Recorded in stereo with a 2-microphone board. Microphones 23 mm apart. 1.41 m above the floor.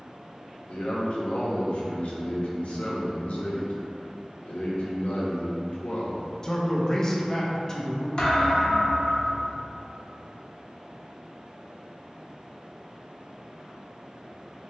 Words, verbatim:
The Abington Auto Industries in eighteen seventy was eight. In eighteen ninety, twelve. Turco raced back to the room.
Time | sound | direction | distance
0.7 | a man speaking | 65° left (ahead or behind) | 0.7 m
6.4 | a man speaking | 20° left (ahead or behind) | 0.6 m
8.2 | a thud | 35° left (ahead or behind) | 0.8 m